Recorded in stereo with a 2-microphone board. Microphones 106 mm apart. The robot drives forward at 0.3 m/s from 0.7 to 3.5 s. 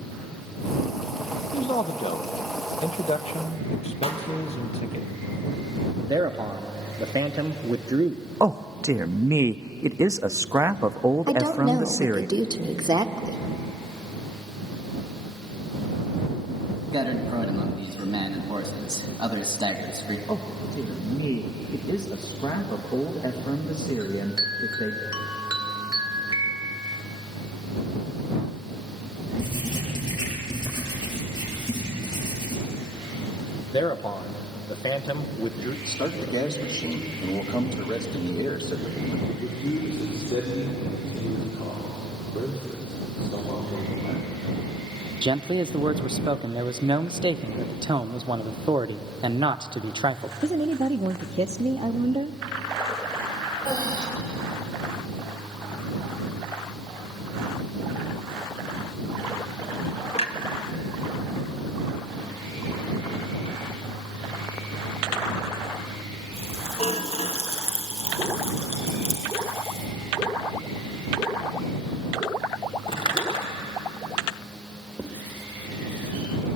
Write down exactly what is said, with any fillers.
Here's all the dough. Introduction, expenses, and ticket. Thereupon, the Phantom withdrew. Oh, dear me. It is a scrap of old Ephraim the Syrian. I don't know what they do to me exactly. Guttered prone monkeys were men and horses. Others staggered street. Oh, dear me. It is a scrap of old Ephraim the Syrian. If they... Thereupon, the Phantom withdrew. Start the gas machine, and we'll come to the rest in the air, sir. If you use a steady, continuous call, Gently as the words were spoken, there was no mistaking that the tone was one of authority, and not to be trifled. Isn't anybody going to kiss me, I wonder?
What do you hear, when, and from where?
1.5 s a man speaking: 60° left (ahead or behind), 1.1 m; by 5.0 s 80° left, 1.0 m
4.0 s a pop: 80° left, 3.5 m
6.1 s a man speaking: 40° right (ahead or behind), 0.7 m
8.4 s a man speaking: 25° right (ahead or behind), 0.5 m
11.3 s a woman speaking: 40° right (ahead or behind), 1.1 m
16.9 s a man speaking: 40° right (ahead or behind), 1.9 m
20.3 s a man speaking: 40° left (ahead or behind), 1.5 m
24.0 s a chime: 30° right (ahead or behind), 1.5 m
29.4 s writing: 45° left (ahead or behind), 9.5 m
33.7 s a man speaking: 45° left (ahead or behind), 0.9 m
35.9 s a man speaking: 45° left (ahead or behind), 2.5 m
39.3 s a man speaking: 70° left (ahead or behind), 3.5 m
45.2 s a man speaking: 45° right (ahead or behind), 0.7 m
50.4 s a woman speaking: 55° right (ahead or behind), 0.6 m
53.6 s breathing: 45° left (ahead or behind), 4.5 m
60.1 s a clunk: 70° left (ahead or behind), 2 m
66.3 s a pop: 70° left (ahead or behind), 5 m
72.9 s crumpling: 50° left (ahead or behind), 3 m
75.0 s writing: 15° right (ahead or behind), 1.2 m